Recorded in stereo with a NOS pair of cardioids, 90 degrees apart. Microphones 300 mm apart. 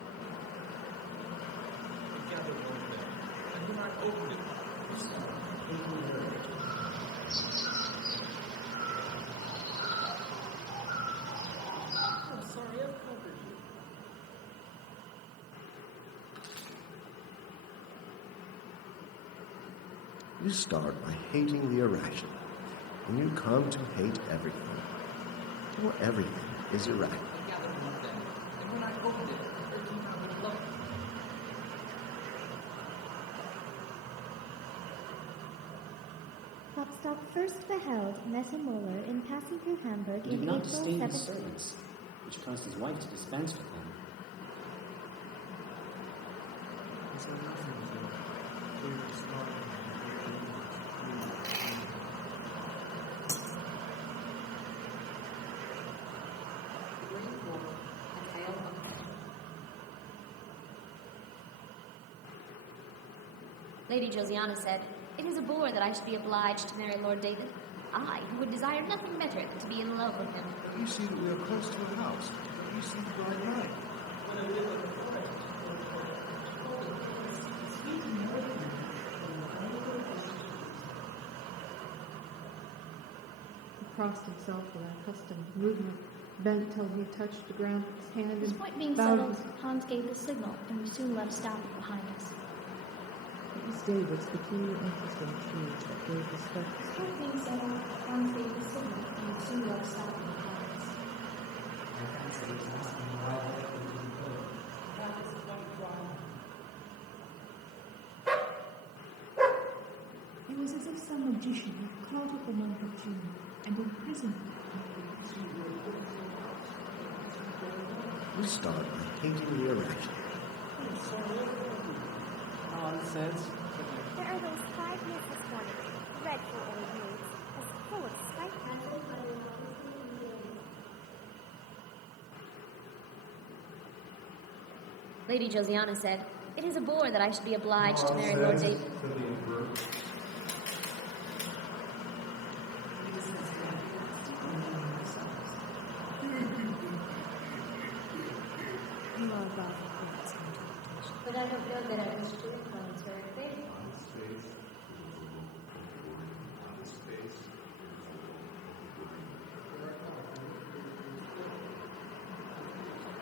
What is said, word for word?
Ik heb het nodig. En doe maar openlijk. Ik doe het. I'm sorry, I've conquered you. You start by hating the irrational, and you come to hate everything. Well, everything is irrational. Klopstock first beheld Meta Moeller in passing through Hamburg in April seventeenth. Service, which caused his wife to dispense with him. Is there nothing Lady Josiana said, "It is a bore that I should be obliged to marry Lord David. I, who would desire nothing better than to be in love with him." You see that we are close to a house. You see the bright light. When I live in the forest, he crossed himself with an accustomed movement, bent till he touched the ground with his hand. His point being settled, Hans gave the signal, and we soon left stopping behind us. It was David's peculiar interest in the trees that gave the specks. His point being settled, Hans gave the signal, and we soon left stopping behind us. I fancy he's asking why that we didn't go. That was quite wrong. It was as if some magician had caught up among her tomb and imprisoned her. We start by hating the irrational. Nonsense. There are those five misses Hornet, dreadful old maids, as full of spite and Lady Josiana said, "It is a bore that I should be obliged to marry Lord David." But I don't know that I was doing one's very faithful.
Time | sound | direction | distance
2.1 | a man speaking | 45° right | 1.3 m
4.8 | a man speaking | 50° left | 4 m
6.6 | a bird | 25° left | 2 m
12.3 | a man speaking | 40° right | 1.3 m
16.4 | a pop | 60° left | 6 m
20.4 | a man speaking | 60° left | 0.7 m
27.3 | a man speaking | 60° left | 1.4 m
30.7 | a whoosh | straight ahead | 2 m
36.8 | a woman speaking | 25° right | 0.5 m
40.2 | a man speaking | 15° right | 1.3 m
47.1 | a man speaking | 50° left | 1.3 m
51.2 | a dropped coin | 15° right | 2.5 m
53.3 | breaking glass | 10° left | 0.9 m
57.0 | a woman speaking | 15° left | 3 m
58.8 | a gunshot | 5° left | 2.5 m
63.9 | a woman speaking | 65° right | 0.9 m
70.6 | a man speaking | 60° left | 1.1 m
74.2 | a woman speaking | 40° left | 4 m
77.6 | a woman speaking | 65° left | 6.5 m
83.8 | a woman speaking | 35° right | 0.8 m
88.4 | a woman speaking | 5° left | 1.6 m
93.5 | a woman speaking | 10° right | 0.7 m
96.8 | a woman speaking | 10° right | 2.0 m
101.9 | a man speaking | 40° left | 6 m
104.9 | a woman speaking | 25° left | 4.5 m
108.3 | a dog barking | straight ahead | 1.6 m
110.5 | a woman speaking | 25° right | 1.0 m
114.9 | a man speaking | 10° left | 3 m
118.3 | a man speaking | 60° left | 0.9 m
120.8 | a man speaking | 20° left | 2.5 m
122.7 | a man speaking | straight ahead | 1.9 m
124.2 | a woman speaking | 5° right | 0.7 m
128.6 | a woman speaking | 55° left | 3.5 m
135.3 | a woman speaking | 35° right | 0.7 m
137.8 | a man speaking | 70° left | 5 m
139.8 | a camera shutter | 65° left | 2.5 m
143.0 | a woman speaking | 70° left | 3 m
146.2 | laughter | 25° right | 1.9 m
149.1 | a woman speaking | 65° left | 0.9 m
151.2 | a woman speaking | 10° left | 4.5 m
153.7 | a man speaking | 60° left | 2.5 m
156.6 | a man speaking | 45° left | 4.5 m
159.5 | a man speaking | 60° left | 3.5 m